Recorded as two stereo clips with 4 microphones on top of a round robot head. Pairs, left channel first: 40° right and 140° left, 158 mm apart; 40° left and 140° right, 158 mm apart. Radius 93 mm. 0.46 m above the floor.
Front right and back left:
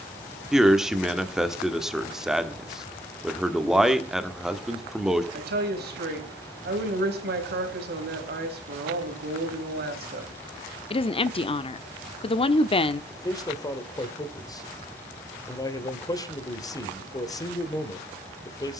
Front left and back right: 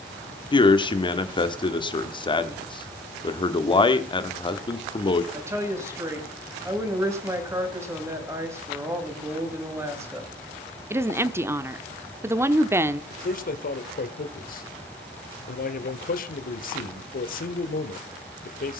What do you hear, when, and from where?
0.5 s a man speaking: 55° left, 1.5 m
5.3 s a woman speaking: 150° left, 3.5 m
10.9 s a woman speaking: 75° right, 0.9 m
13.1 s a man speaking: 25° left, 1.6 m